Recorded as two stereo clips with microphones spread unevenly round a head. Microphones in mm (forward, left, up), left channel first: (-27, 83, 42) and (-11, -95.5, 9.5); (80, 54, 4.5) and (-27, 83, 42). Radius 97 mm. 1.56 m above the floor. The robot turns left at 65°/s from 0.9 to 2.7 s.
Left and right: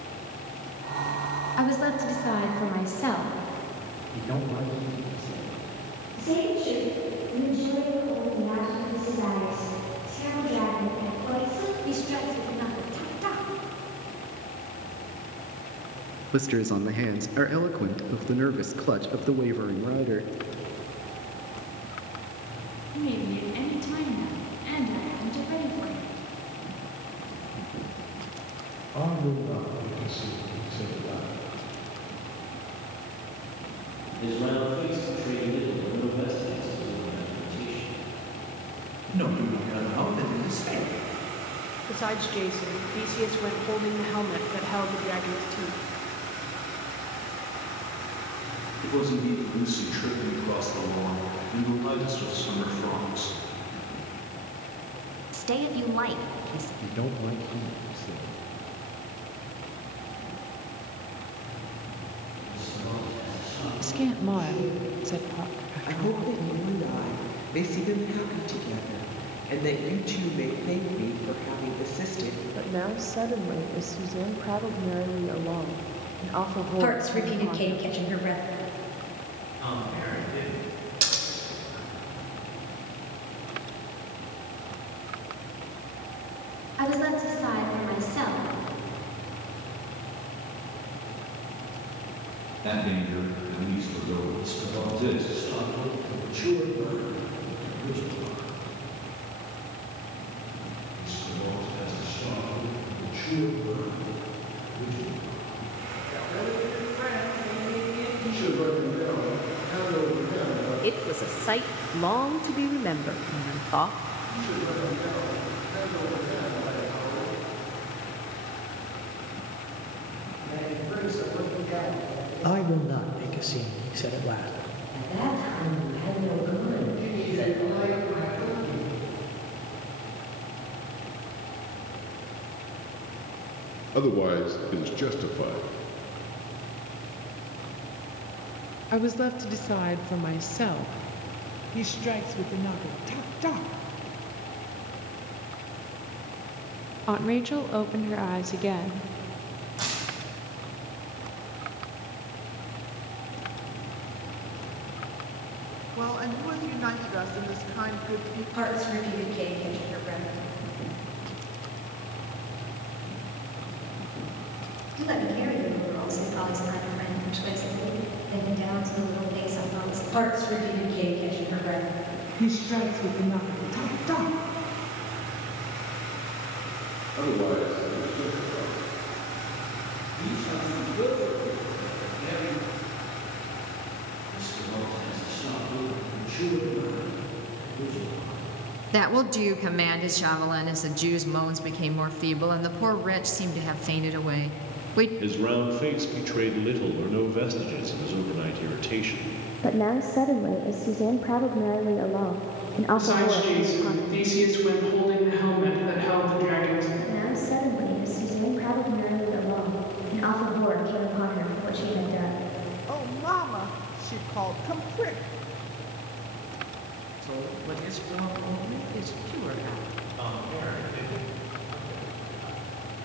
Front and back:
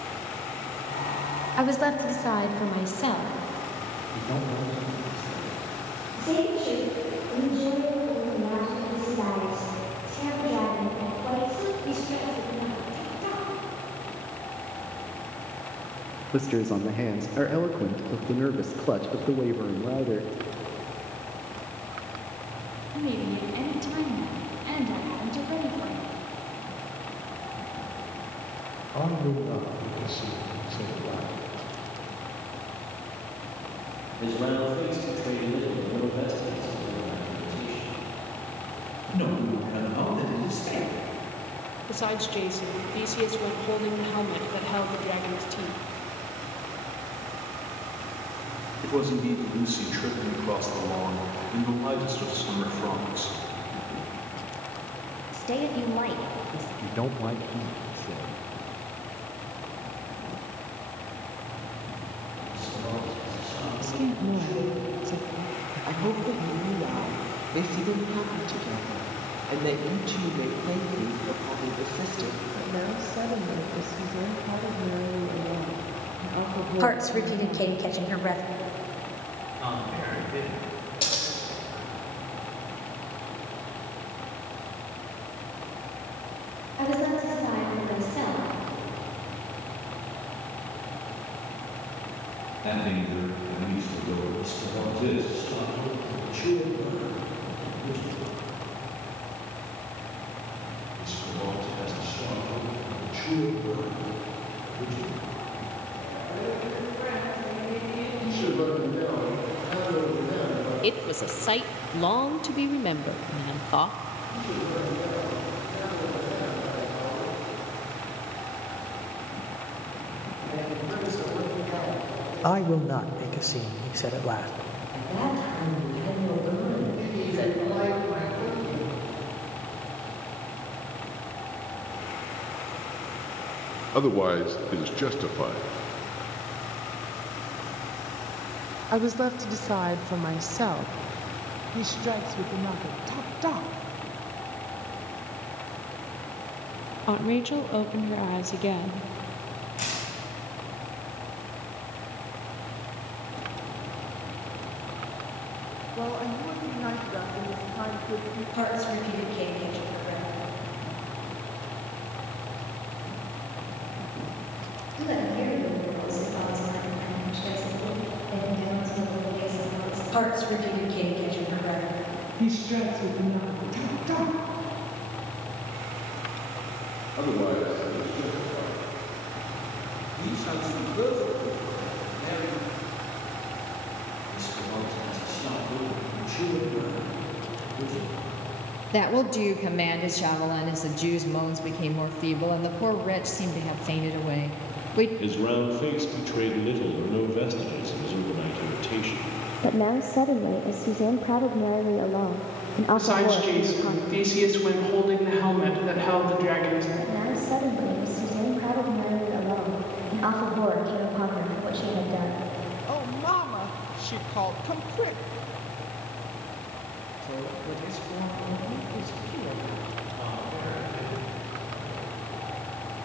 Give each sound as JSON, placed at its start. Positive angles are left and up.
{"t": 1.6, "sound": "a woman speaking", "azimuth_deg": 95, "distance_m": 1.7}
{"t": 4.1, "sound": "a man speaking", "azimuth_deg": 15, "distance_m": 4.0}
{"t": 6.2, "sound": "a woman speaking", "azimuth_deg": 60, "distance_m": 5.5}
{"t": 11.8, "sound": "a woman speaking", "azimuth_deg": -65, "distance_m": 5.0}
{"t": 16.3, "sound": "a man speaking", "azimuth_deg": -105, "distance_m": 0.7}
{"t": 22.9, "sound": "a woman speaking", "azimuth_deg": 115, "distance_m": 2.5}
{"t": 28.9, "sound": "a man speaking", "azimuth_deg": 30, "distance_m": 1.8}
{"t": 34.2, "sound": "a man speaking", "azimuth_deg": 50, "distance_m": 3.5}
{"t": 39.1, "sound": "a man speaking", "azimuth_deg": -40, "distance_m": 3.0}
{"t": 41.9, "sound": "a woman speaking", "azimuth_deg": 10, "distance_m": 1.3}
{"t": 48.8, "sound": "a man speaking", "azimuth_deg": 95, "distance_m": 3.5}
{"t": 55.3, "sound": "a woman speaking", "azimuth_deg": -65, "distance_m": 1.1}
{"t": 56.8, "sound": "a man speaking", "azimuth_deg": 55, "distance_m": 1.0}
{"t": 62.4, "sound": "a man speaking", "azimuth_deg": 90, "distance_m": 6.5}
{"t": 63.8, "sound": "a woman speaking", "azimuth_deg": -170, "distance_m": 0.8}
{"t": 65.9, "sound": "a woman speaking", "azimuth_deg": 125, "distance_m": 2.0}
{"t": 72.5, "sound": "a woman speaking", "azimuth_deg": -155, "distance_m": 1.2}
{"t": 76.8, "sound": "a woman speaking", "azimuth_deg": 45, "distance_m": 1.5}
{"t": 79.6, "sound": "a man speaking", "azimuth_deg": 95, "distance_m": 5.0}
{"t": 81.0, "sound": "scissors", "azimuth_deg": -85, "distance_m": 1.8}
{"t": 86.8, "sound": "a woman speaking", "azimuth_deg": -70, "distance_m": 3.5}
{"t": 92.6, "sound": "a man speaking", "azimuth_deg": -30, "distance_m": 2.5}
{"t": 94.3, "sound": "a man speaking", "azimuth_deg": -15, "distance_m": 4.5}
{"t": 100.9, "sound": "a man speaking", "azimuth_deg": 75, "distance_m": 4.5}
{"t": 106.0, "sound": "a woman speaking", "azimuth_deg": -50, "distance_m": 5.5}
{"t": 108.2, "sound": "a man speaking", "azimuth_deg": 35, "distance_m": 7.0}
{"t": 110.8, "sound": "a woman speaking", "azimuth_deg": 20, "distance_m": 0.6}
{"t": 114.3, "sound": "a man speaking", "azimuth_deg": -70, "distance_m": 5.5}
{"t": 120.5, "sound": "a man speaking", "azimuth_deg": 100, "distance_m": 6.0}
{"t": 122.4, "sound": "a man speaking", "azimuth_deg": 60, "distance_m": 1.0}
{"t": 124.9, "sound": "a man speaking", "azimuth_deg": 35, "distance_m": 7.0}
{"t": 127.0, "sound": "a woman speaking", "azimuth_deg": 85, "distance_m": 6.0}
{"t": 133.9, "sound": "a man speaking", "azimuth_deg": 75, "distance_m": 0.8}
{"t": 138.9, "sound": "a woman speaking", "azimuth_deg": 125, "distance_m": 0.6}
{"t": 141.7, "sound": "a woman speaking", "azimuth_deg": 135, "distance_m": 0.8}
{"t": 147.1, "sound": "a woman speaking", "azimuth_deg": 5, "distance_m": 0.6}
{"t": 149.8, "sound": "a dropped coin", "azimuth_deg": -10, "distance_m": 4.5}
{"t": 156.0, "sound": "a woman speaking", "azimuth_deg": -100, "distance_m": 1.3}
{"t": 158.5, "sound": "a woman speaking", "azimuth_deg": 5, "distance_m": 3.5}
{"t": 165.0, "sound": "a woman speaking", "azimuth_deg": -70, "distance_m": 5.0}
{"t": 170.1, "sound": "a woman speaking", "azimuth_deg": 30, "distance_m": 4.0}
{"t": 172.4, "sound": "a woman speaking", "azimuth_deg": 170, "distance_m": 2.5}
{"t": 177.2, "sound": "a man speaking", "azimuth_deg": 30, "distance_m": 3.0}
{"t": 180.2, "sound": "a man speaking", "azimuth_deg": 45, "distance_m": 3.0}
{"t": 184.3, "sound": "a man speaking", "azimuth_deg": 45, "distance_m": 4.0}
{"t": 188.9, "sound": "a woman speaking", "azimuth_deg": -65, "distance_m": 0.6}
{"t": 195.2, "sound": "a man speaking", "azimuth_deg": -45, "distance_m": 1.6}
{"t": 199.6, "sound": "a woman speaking", "azimuth_deg": 25, "distance_m": 0.7}
{"t": 202.9, "sound": "a woman speaking", "azimuth_deg": 65, "distance_m": 3.5}
{"t": 207.0, "sound": "a woman speaking", "azimuth_deg": 120, "distance_m": 3.0}
{"t": 212.9, "sound": "a woman speaking", "azimuth_deg": 25, "distance_m": 0.7}
{"t": 217.2, "sound": "a man speaking", "azimuth_deg": -55, "distance_m": 1.8}
{"t": 220.2, "sound": "a man speaking", "azimuth_deg": -140, "distance_m": 4.5}